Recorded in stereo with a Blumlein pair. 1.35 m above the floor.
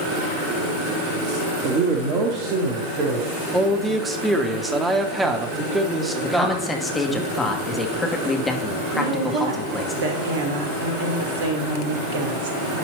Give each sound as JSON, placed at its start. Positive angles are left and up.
{"t": 1.6, "sound": "a man speaking", "azimuth_deg": -40, "distance_m": 2.5}
{"t": 3.5, "sound": "a man speaking", "azimuth_deg": -10, "distance_m": 2.5}
{"t": 6.2, "sound": "a man speaking", "azimuth_deg": 10, "distance_m": 2.5}
{"t": 8.9, "sound": "a woman speaking", "azimuth_deg": -50, "distance_m": 3.5}